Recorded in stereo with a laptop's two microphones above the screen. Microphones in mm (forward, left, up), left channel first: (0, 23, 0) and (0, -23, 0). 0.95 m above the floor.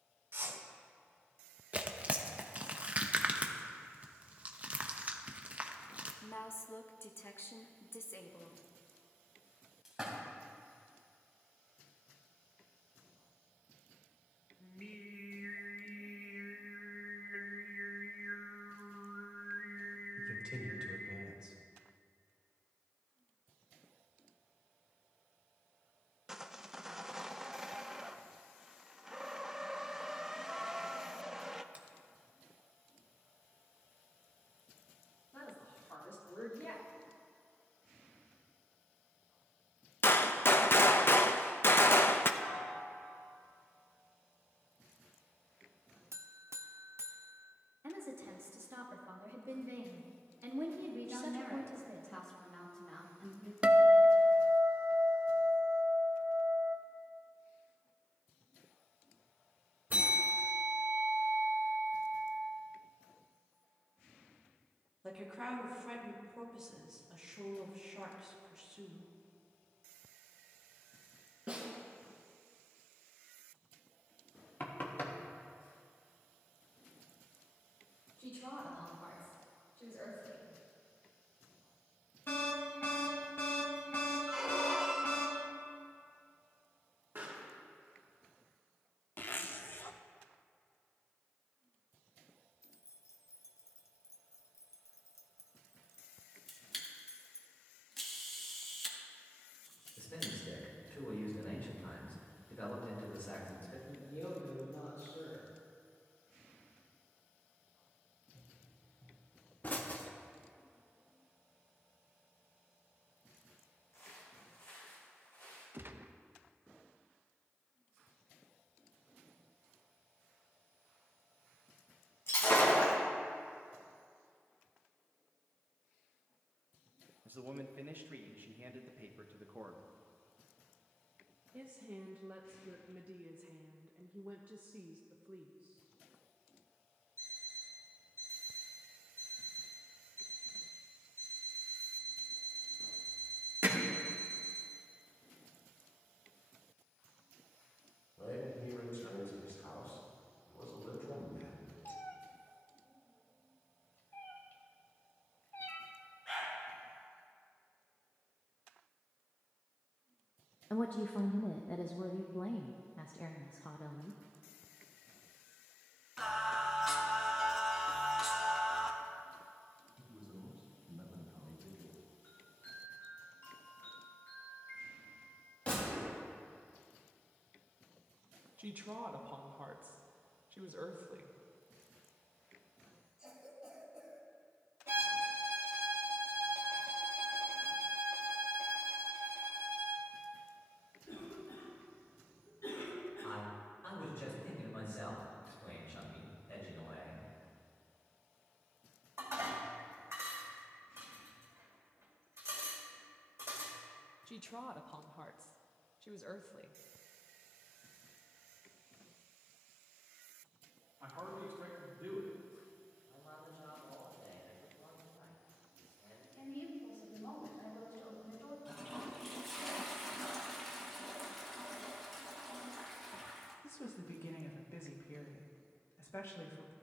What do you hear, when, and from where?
0.3 s a whoosh: 55° right (ahead or behind), 0.8 m
1.7 s tearing paper: 30° right (ahead or behind), 0.5 m
6.2 s a woman speaking: 55° left (ahead or behind), 0.9 m
9.8 s a splash: 10° right (ahead or behind), 2.5 m
14.6 s singing: 15° left (ahead or behind), 0.8 m
20.2 s a man speaking: 15° right (ahead or behind), 3 m
26.3 s sawing: 10° right (ahead or behind), 0.6 m
31.7 s a finger snap: 30° right (ahead or behind), 1.2 m
35.3 s a woman speaking: 65° left (ahead or behind), 3 m
40.0 s a gunshot: 55° left (ahead or behind), 0.5 m
42.4 s a piano: 85° left, 2.5 m
46.1 s a buzzer: 75° right (ahead or behind), 0.5 m
47.8 s a woman speaking: 65° right (ahead or behind), 1.3 m
51.1 s a woman speaking: 15° left (ahead or behind), 1.6 m
53.6 s a guitar: 25° right (ahead or behind), 0.5 m
59.9 s a bell: 40° right (ahead or behind), 3 m
65.0 s a woman speaking: 15° right (ahead or behind), 1.6 m
71.5 s a snare drum: 25° right (ahead or behind), 3 m
74.6 s knocking: 45° left (ahead or behind), 1.3 m
78.2 s a woman speaking: 50° left (ahead or behind), 5 m
82.3 s an alarm: 45° left (ahead or behind), 1.3 m
84.3 s a squeak: 10° right (ahead or behind), 1.1 m
87.2 s a pop: 50° right (ahead or behind), 2 m
89.2 s a zipper: 45° left (ahead or behind), 0.6 m
92.6 s keys jangling: 85° left, 0.7 m
96.5 s a camera shutter: 5° left (ahead or behind), 1.9 m
100.0 s a man speaking: 40° left (ahead or behind), 3 m
103.9 s a man speaking: 75° left (ahead or behind), 3.5 m
108.3 s a pop: 40° left (ahead or behind), 1.0 m
113.9 s footsteps: 70° left (ahead or behind), 3 m; by 115.6 s 75° left (ahead or behind), 5 m
115.7 s a gunshot: 50° right (ahead or behind), 0.5 m
122.3 s breaking glass: 65° left (ahead or behind), 3.5 m
127.2 s a man speaking: 45° right (ahead or behind), 0.8 m
131.5 s a woman speaking: 35° right (ahead or behind), 0.6 m
137.2 s an alarm clock: 80° left, 3.5 m
143.6 s hammering: 55° right (ahead or behind), 2.0 m
148.2 s a man speaking: 60° left (ahead or behind), 5 m
151.8 s a cat meowing: 50° left (ahead or behind), 0.9 m
156.2 s a dog barking: 15° left (ahead or behind), 4.5 m
160.7 s a woman speaking: 35° left (ahead or behind), 0.5 m
166.2 s singing: 5° right (ahead or behind), 1.9 m
170.0 s a man speaking: 25° right (ahead or behind), 3.5 m
172.2 s a chime: 60° left (ahead or behind), 4 m
175.7 s a gunshot: 30° left (ahead or behind), 4 m
178.6 s a woman speaking: 40° right (ahead or behind), 1.2 m
183.2 s a cough: 20° right (ahead or behind), 2.5 m
184.9 s a violin: 70° right (ahead or behind), 1.9 m
191.1 s a cough: 70° left (ahead or behind), 3 m
193.2 s a man speaking: 55° left (ahead or behind), 3.5 m
199.2 s dishes clattering: 80° right, 2.5 m
204.3 s a woman speaking: 15° left (ahead or behind), 0.6 m
211.0 s a man speaking: 65° right (ahead or behind), 2.5 m
213.1 s a man speaking: 75° left (ahead or behind), 5 m
216.3 s a woman speaking: 80° left, 5 m
218.7 s a toilet flushing: 5° left (ahead or behind), 1.6 m
223.6 s a woman speaking: 70° left (ahead or behind), 1.5 m